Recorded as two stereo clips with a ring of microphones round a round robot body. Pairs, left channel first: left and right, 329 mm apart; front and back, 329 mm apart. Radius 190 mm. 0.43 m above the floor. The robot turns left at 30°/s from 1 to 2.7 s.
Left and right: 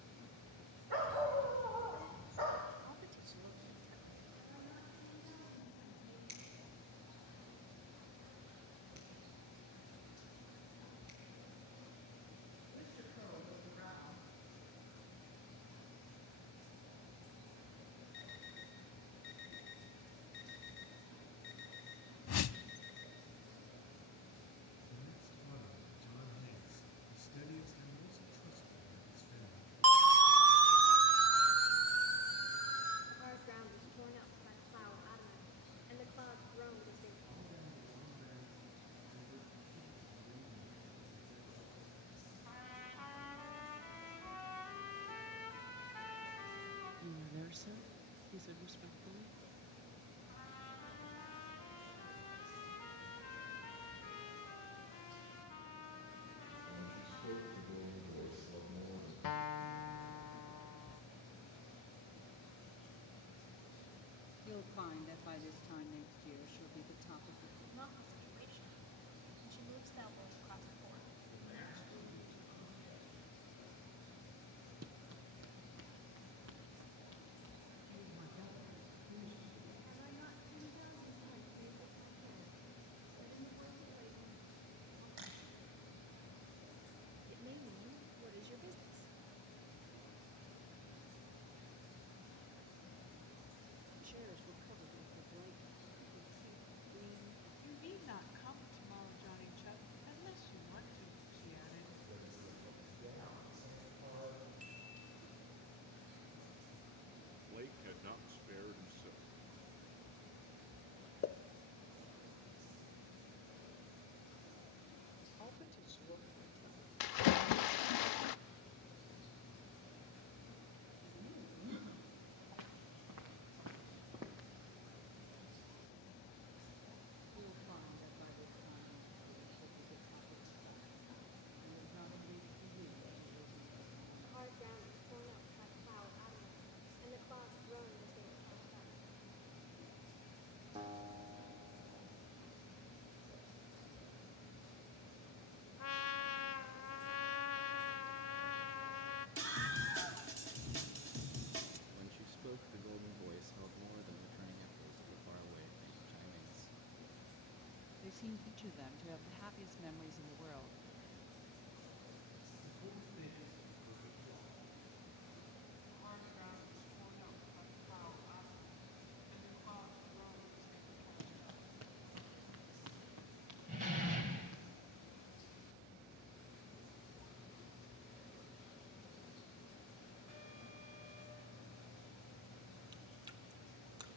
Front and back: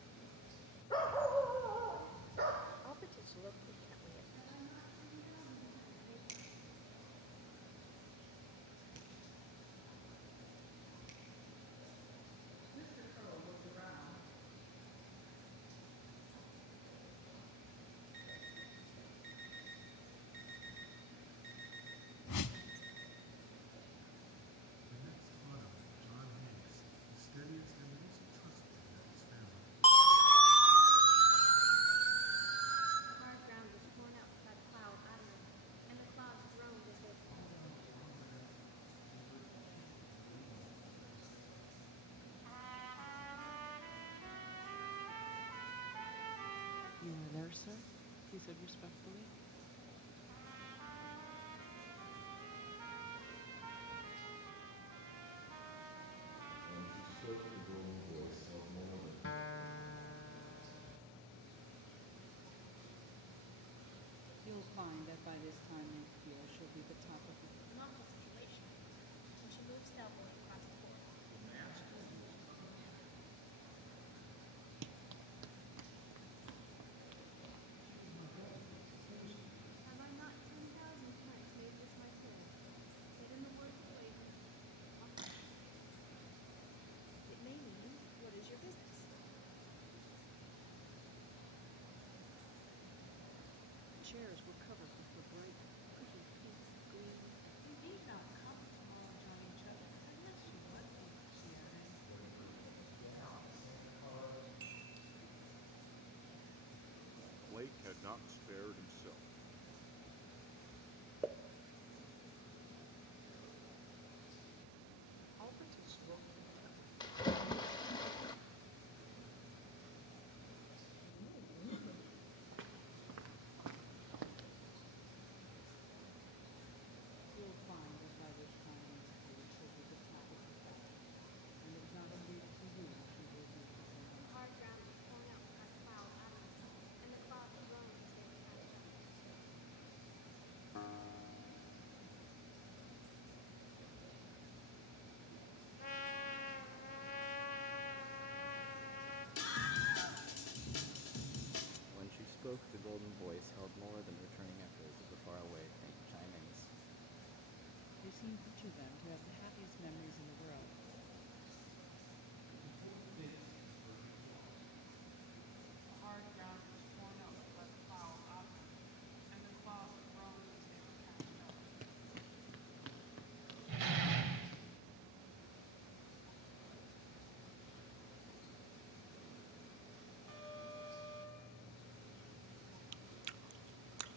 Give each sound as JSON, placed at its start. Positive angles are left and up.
{"t": 0.9, "sound": "a dog barking", "azimuth_deg": -75, "distance_m": 5.5}
{"t": 2.8, "sound": "a woman speaking", "azimuth_deg": -85, "distance_m": 1.5}
{"t": 4.3, "sound": "a woman speaking", "azimuth_deg": -150, "distance_m": 9.5}
{"t": 6.3, "sound": "a finger snap", "azimuth_deg": -155, "distance_m": 6.0}
{"t": 12.7, "sound": "a woman speaking", "azimuth_deg": -95, "distance_m": 9.5}
{"t": 18.1, "sound": "an alarm", "azimuth_deg": 145, "distance_m": 4.0}
{"t": 22.3, "sound": "a whoosh", "azimuth_deg": 45, "distance_m": 0.6}
{"t": 24.9, "sound": "a man speaking", "azimuth_deg": 130, "distance_m": 4.5}
{"t": 29.8, "sound": "a siren", "azimuth_deg": -65, "distance_m": 2.0}
{"t": 33.1, "sound": "a woman speaking", "azimuth_deg": 135, "distance_m": 1.8}
{"t": 37.2, "sound": "a man speaking", "azimuth_deg": -30, "distance_m": 6.0}
{"t": 42.5, "sound": "a trumpet", "azimuth_deg": -175, "distance_m": 4.0}
{"t": 47.0, "sound": "a woman speaking", "azimuth_deg": -80, "distance_m": 0.9}
{"t": 50.3, "sound": "a trumpet", "azimuth_deg": 165, "distance_m": 5.0}
{"t": 56.6, "sound": "a man speaking", "azimuth_deg": -100, "distance_m": 8.5}
{"t": 59.2, "sound": "a guitar", "azimuth_deg": 60, "distance_m": 0.8}
{"t": 64.5, "sound": "a woman speaking", "azimuth_deg": 130, "distance_m": 1.2}
{"t": 67.6, "sound": "a woman speaking", "azimuth_deg": -55, "distance_m": 3.0}
{"t": 71.2, "sound": "a man speaking", "azimuth_deg": 160, "distance_m": 7.5}
{"t": 74.8, "sound": "running footsteps", "azimuth_deg": -155, "distance_m": 0.8}
{"t": 77.8, "sound": "a man speaking", "azimuth_deg": -110, "distance_m": 5.5}
{"t": 79.8, "sound": "a woman speaking", "azimuth_deg": -145, "distance_m": 1.7}
{"t": 85.2, "sound": "a camera shutter", "azimuth_deg": -105, "distance_m": 4.0}
{"t": 87.3, "sound": "a woman speaking", "azimuth_deg": -45, "distance_m": 1.2}
{"t": 93.9, "sound": "a woman speaking", "azimuth_deg": -145, "distance_m": 0.9}
{"t": 97.6, "sound": "a woman speaking", "azimuth_deg": 50, "distance_m": 1.2}
{"t": 102.0, "sound": "a man speaking", "azimuth_deg": -50, "distance_m": 10.0}
{"t": 104.6, "sound": "a chime", "azimuth_deg": -155, "distance_m": 2.0}
{"t": 107.5, "sound": "a man speaking", "azimuth_deg": -110, "distance_m": 0.9}
{"t": 111.2, "sound": "a pop", "azimuth_deg": 90, "distance_m": 0.6}
{"t": 115.4, "sound": "a woman speaking", "azimuth_deg": 160, "distance_m": 2.0}
{"t": 117.0, "sound": "a splash", "azimuth_deg": 75, "distance_m": 0.6}
{"t": 121.0, "sound": "laughter", "azimuth_deg": -70, "distance_m": 3.0}
{"t": 122.5, "sound": "footsteps", "azimuth_deg": -125, "distance_m": 2.5}
{"t": 127.3, "sound": "a woman speaking", "azimuth_deg": -50, "distance_m": 1.6}
{"t": 134.2, "sound": "a woman speaking", "azimuth_deg": -25, "distance_m": 2.0}
{"t": 140.8, "sound": "a guitar", "azimuth_deg": -25, "distance_m": 1.0}
{"t": 145.8, "sound": "a trumpet", "azimuth_deg": 60, "distance_m": 1.0}
{"t": 149.4, "sound": "a scream", "azimuth_deg": -45, "distance_m": 2.5}
{"t": 151.9, "sound": "a man speaking", "azimuth_deg": -100, "distance_m": 0.8}
{"t": 158.0, "sound": "a woman speaking", "azimuth_deg": 0, "distance_m": 0.8}
{"t": 162.6, "sound": "a man speaking", "azimuth_deg": -155, "distance_m": 7.0}
{"t": 165.9, "sound": "a woman speaking", "azimuth_deg": 160, "distance_m": 4.0}
{"t": 171.2, "sound": "running footsteps", "azimuth_deg": -100, "distance_m": 2.0}
{"t": 173.7, "sound": "a door slam", "azimuth_deg": -160, "distance_m": 1.5}
{"t": 180.3, "sound": "an alarm", "azimuth_deg": -135, "distance_m": 5.0}
{"t": 182.9, "sound": "chewing", "azimuth_deg": -165, "distance_m": 0.5}